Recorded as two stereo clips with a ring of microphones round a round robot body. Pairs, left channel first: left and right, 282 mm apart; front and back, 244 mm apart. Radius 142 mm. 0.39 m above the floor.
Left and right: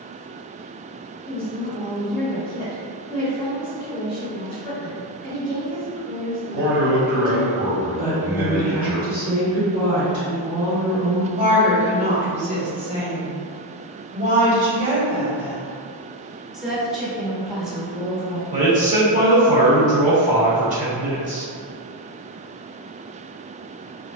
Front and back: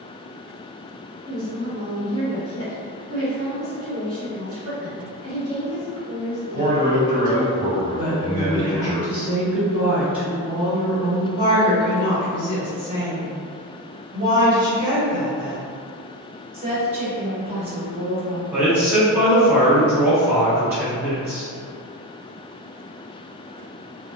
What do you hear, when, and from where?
1.3 s a woman speaking: 155° left, 1.6 m
6.5 s a man speaking: 135° right, 1.9 m
8.0 s a woman speaking: 120° right, 1.3 m
11.3 s a woman speaking: 130° right, 1.9 m
16.5 s a woman speaking: 175° right, 0.8 m
18.5 s a man speaking: 110° right, 0.8 m